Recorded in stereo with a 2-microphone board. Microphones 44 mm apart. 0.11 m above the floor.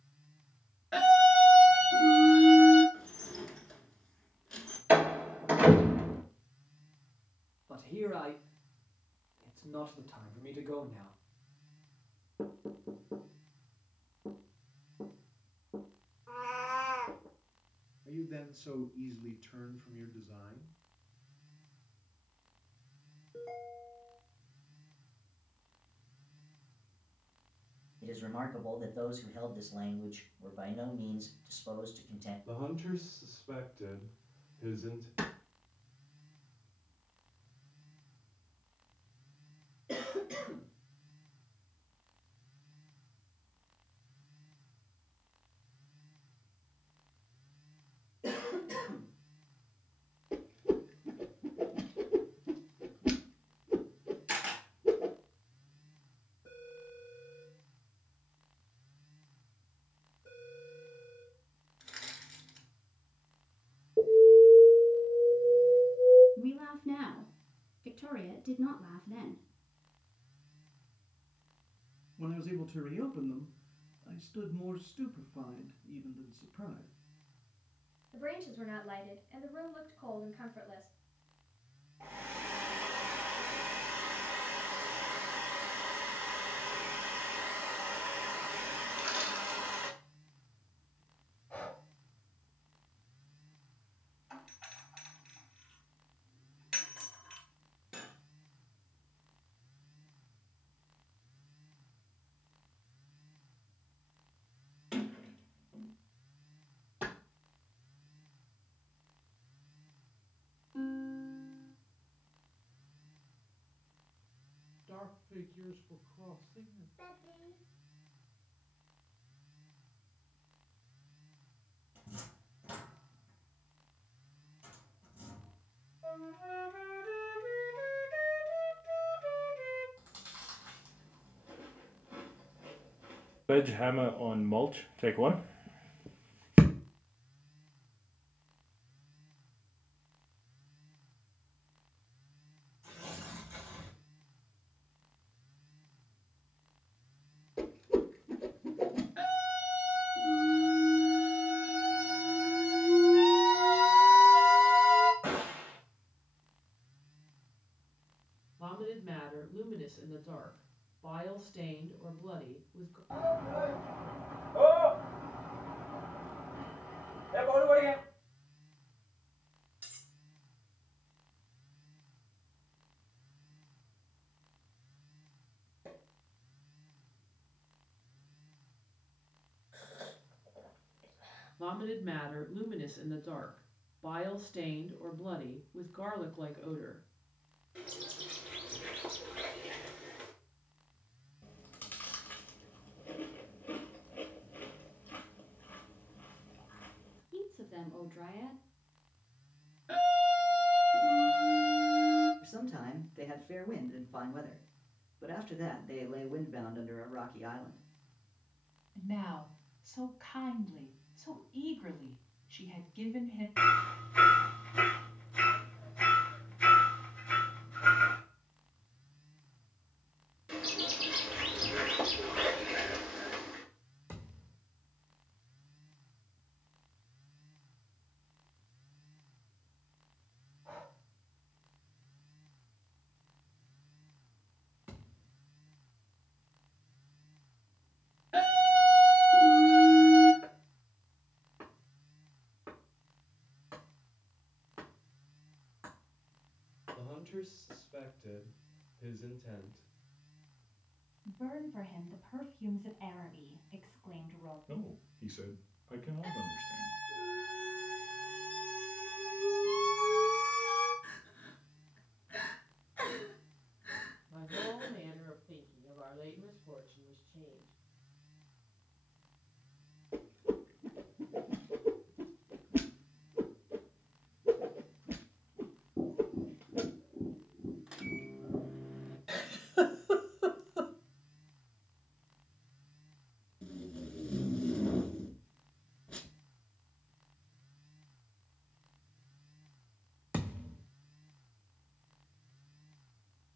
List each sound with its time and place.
0.9 s a scream: centre (ahead or behind), 1.8 m; by 2.8 s 45° right (ahead or behind), 2.5 m
2.9 s dishes clattering: 15° left (ahead or behind), 0.8 m
4.9 s a door slam: 45° right (ahead or behind), 1.6 m
7.7 s a man speaking: 60° right (ahead or behind), 3 m
12.4 s knocking: 45° right (ahead or behind), 3 m
16.3 s a cat meowing: 5° left (ahead or behind), 1.5 m
18.1 s a man speaking: 15° right (ahead or behind), 1.4 m
23.3 s a ringtone: 10° left (ahead or behind), 1.0 m
28.0 s a man speaking: 60° right (ahead or behind), 2.5 m
32.5 s a man speaking: 65° right (ahead or behind), 3 m
35.2 s a clap: 55° right (ahead or behind), 1.7 m
39.9 s a cough: 20° right (ahead or behind), 1.3 m
48.2 s a cough: 60° right (ahead or behind), 2.5 m
50.3 s a whoosh: 30° right (ahead or behind), 0.6 m
54.3 s a camera shutter: 40° right (ahead or behind), 1.6 m
56.5 s a phone ringing: 55° right (ahead or behind), 3 m
61.8 s crushing: centre (ahead or behind), 1.3 m
64.0 s an alarm: 45° right (ahead or behind), 2.5 m
66.4 s a woman speaking: 25° right (ahead or behind), 2 m
72.2 s a man speaking: 20° right (ahead or behind), 1.5 m
78.1 s a woman speaking: 40° right (ahead or behind), 2.5 m
82.0 s a hair dryer: 55° right (ahead or behind), 1.0 m
88.9 s crushing: 60° right (ahead or behind), 1.1 m
91.5 s breathing: 30° left (ahead or behind), 0.7 m
94.3 s a doorbell: 10° right (ahead or behind), 2 m
97.9 s cutlery clinking: 15° right (ahead or behind), 1.1 m
104.9 s a sliding door: 10° right (ahead or behind), 1.3 m
107.0 s a clap: 45° right (ahead or behind), 3 m
110.7 s a guitar: 65° right (ahead or behind), 3.5 m
114.9 s a man speaking: 50° right (ahead or behind), 1.8 m
117.0 s a child speaking: 25° left (ahead or behind), 1.1 m
122.0 s a cupboard door: 45° right (ahead or behind), 2 m
126.0 s a flute: 25° right (ahead or behind), 1.3 m
130.0 s chewing: 50° right (ahead or behind), 2.0 m
133.5 s hammering: 35° right (ahead or behind), 0.5 m
142.8 s tearing paper: 75° right (ahead or behind), 3 m
147.6 s a whoosh: 5° left (ahead or behind), 0.9 m
149.2 s a scream: 30° right (ahead or behind), 1.3 m
155.2 s a gunshot: 60° right (ahead or behind), 2.5 m
158.6 s a woman speaking: 5° right (ahead or behind), 2.0 m
163.1 s a shout: 65° right (ahead or behind), 3 m
169.8 s cutlery clinking: 50° right (ahead or behind), 1.4 m
175.8 s a pop: 50° right (ahead or behind), 3.5 m
179.7 s a gasp: 80° right, 3 m
181.6 s a woman speaking: 25° right (ahead or behind), 1.3 m
187.8 s a bird: 25° right (ahead or behind), 1.5 m
191.4 s chewing: 50° left (ahead or behind), 0.7 m
197.3 s a woman speaking: 40° right (ahead or behind), 2 m
199.9 s a scream: 25° right (ahead or behind), 1.4 m
202.4 s a man speaking: 35° right (ahead or behind), 1.8 m
208.9 s a woman speaking: 10° right (ahead or behind), 2 m
213.6 s hammering: 25° left (ahead or behind), 1.0 m
220.5 s a bird: 25° right (ahead or behind), 1.7 m
224.1 s a thud: 60° right (ahead or behind), 2 m
230.7 s breathing: 40° right (ahead or behind), 1.4 m
234.9 s a thud: 55° right (ahead or behind), 3 m
238.3 s a scream: 35° right (ahead or behind), 2 m
240.4 s chopping: 75° right (ahead or behind), 2.5 m
246.9 s a man speaking: 15° right (ahead or behind), 2 m
251.2 s a woman speaking: 15° right (ahead or behind), 2 m
254.7 s a man speaking: 30° right (ahead or behind), 1.3 m
256.2 s a scream: 20° left (ahead or behind), 1.4 m
261.0 s crying: 35° left (ahead or behind), 1.3 m
264.3 s a woman speaking: 50° right (ahead or behind), 2.5 m
270.1 s a whoosh: 60° right (ahead or behind), 0.6 m
276.0 s tapping: 20° right (ahead or behind), 1.5 m
277.9 s a microwave: 20° right (ahead or behind), 0.9 m
279.3 s a giggle: 15° right (ahead or behind), 0.7 m
283.6 s tape being pulled: 25° left (ahead or behind), 0.5 m
290.3 s a thud: 35° right (ahead or behind), 0.8 m